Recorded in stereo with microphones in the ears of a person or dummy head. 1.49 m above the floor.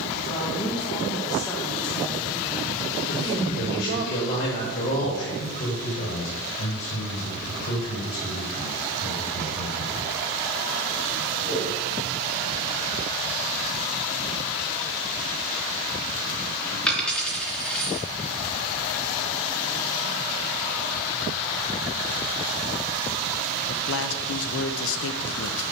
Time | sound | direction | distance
0.3 | a woman speaking | 35° left (ahead or behind) | 1.8 m
3.0 | a man speaking | 70° left (ahead or behind) | 4.5 m
5.4 | a man speaking | 65° left (ahead or behind) | 4.5 m
11.5 | a whoosh | 80° left | 4.5 m
16.9 | a dropped coin | 5° left (ahead or behind) | 3 m
23.7 | a man speaking | 70° left (ahead or behind) | 0.6 m